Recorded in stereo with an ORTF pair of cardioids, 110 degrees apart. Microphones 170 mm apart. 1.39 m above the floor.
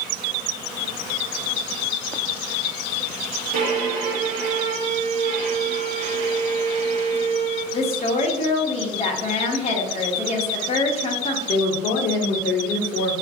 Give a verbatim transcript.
The Story Girl leaned that brown head of hers against the fur trunk. They were brought in with their uniform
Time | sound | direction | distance
3.5 | a violin | 50° right | 1.1 m
7.7 | a woman speaking | 40° left | 0.7 m
11.5 | a woman speaking | 70° left | 0.7 m